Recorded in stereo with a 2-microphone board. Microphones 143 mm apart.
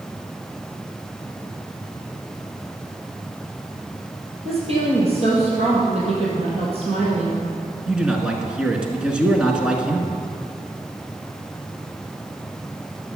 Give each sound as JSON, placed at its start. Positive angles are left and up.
{"t": 4.5, "sound": "a woman speaking", "side_deg": -45, "distance_m": 3.0}
{"t": 7.9, "sound": "a man speaking", "side_deg": -5, "distance_m": 1.3}